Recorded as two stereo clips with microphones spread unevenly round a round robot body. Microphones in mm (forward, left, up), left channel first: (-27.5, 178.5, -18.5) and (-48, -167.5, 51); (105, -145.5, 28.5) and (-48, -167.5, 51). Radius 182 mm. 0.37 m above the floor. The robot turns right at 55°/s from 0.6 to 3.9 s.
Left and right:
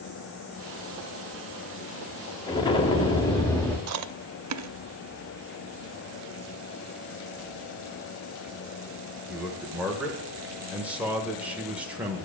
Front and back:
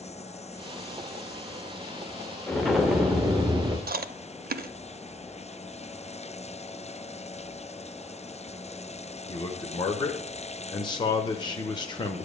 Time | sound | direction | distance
2.5 | an explosion | 65° left | 1.1 m
3.9 | chewing | 145° right | 0.6 m
9.3 | a man speaking | 5° left | 1.2 m